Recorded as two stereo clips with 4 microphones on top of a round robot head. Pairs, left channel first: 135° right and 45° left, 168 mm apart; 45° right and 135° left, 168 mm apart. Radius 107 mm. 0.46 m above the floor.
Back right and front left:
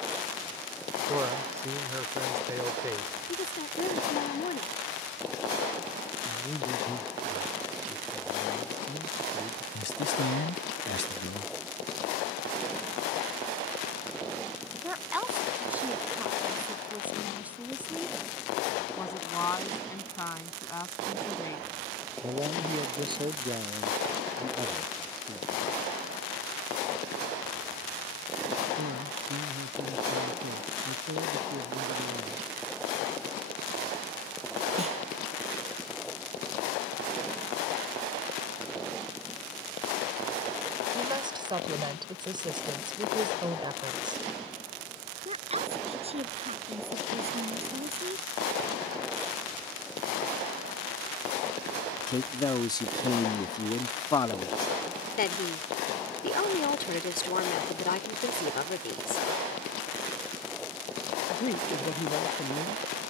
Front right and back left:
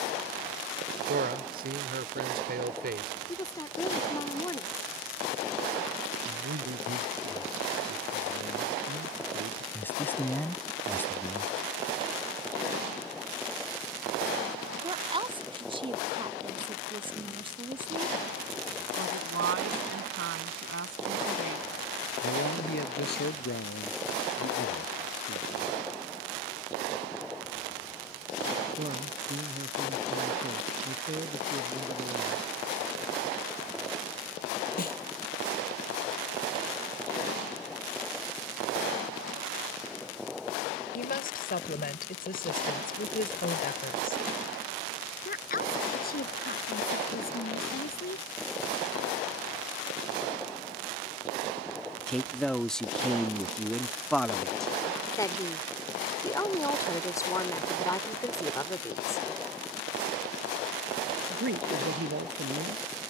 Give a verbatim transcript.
Cora, seeing her friend's pale face. We will start early tomorrow morning. Is this the man? Must be. Where else could she have caught so close and mercilessly? Was it wise and kind to ask him to wait? The one he had just heard growling, the other sleeping. Cora, seeing her friend's pale face, declared that she had wandered away. He must supplement its assistance with his own efforts. Where else could she have caught him so close and mercilessly? Take those who came with you and follow it, said he. The only alternative sworn method that I can conceive of are these. Greek is what he wants from you.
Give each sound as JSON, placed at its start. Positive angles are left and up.
{"t": 1.1, "sound": "a man speaking", "azimuth_deg": 115}
{"t": 3.3, "sound": "a woman speaking", "azimuth_deg": -110}
{"t": 6.2, "sound": "a man speaking", "azimuth_deg": 135}
{"t": 9.7, "sound": "a man speaking", "azimuth_deg": -125}
{"t": 14.8, "sound": "a woman speaking", "azimuth_deg": 120}
{"t": 19.0, "sound": "a woman speaking", "azimuth_deg": 150}
{"t": 22.2, "sound": "a man speaking", "azimuth_deg": -20}
{"t": 28.8, "sound": "a man speaking", "azimuth_deg": 80}
{"t": 34.8, "sound": "a snare drum", "azimuth_deg": -10}
{"t": 41.0, "sound": "a woman speaking", "azimuth_deg": -15}
{"t": 45.2, "sound": "a woman speaking", "azimuth_deg": -10}
{"t": 52.1, "sound": "a man speaking", "azimuth_deg": -125}
{"t": 55.2, "sound": "a woman speaking", "azimuth_deg": -115}
{"t": 61.3, "sound": "a man speaking", "azimuth_deg": 165}